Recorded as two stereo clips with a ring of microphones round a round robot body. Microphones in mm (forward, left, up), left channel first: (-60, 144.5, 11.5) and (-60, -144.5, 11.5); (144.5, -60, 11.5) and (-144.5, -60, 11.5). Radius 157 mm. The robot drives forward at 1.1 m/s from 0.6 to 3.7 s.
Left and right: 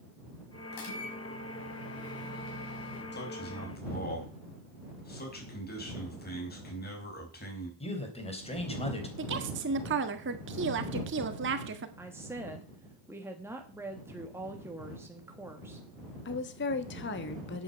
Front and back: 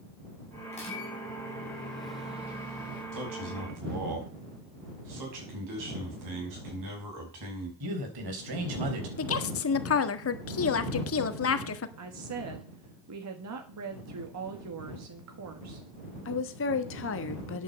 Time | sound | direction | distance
0.7 | a microwave | 70° left | 4.5 m
3.1 | a man speaking | 145° left | 5.5 m
7.8 | a man speaking | 160° left | 3.5 m
9.2 | a woman speaking | 35° right | 1.5 m
12.0 | a woman speaking | 170° right | 1.6 m
16.2 | a woman speaking | 40° left | 1.3 m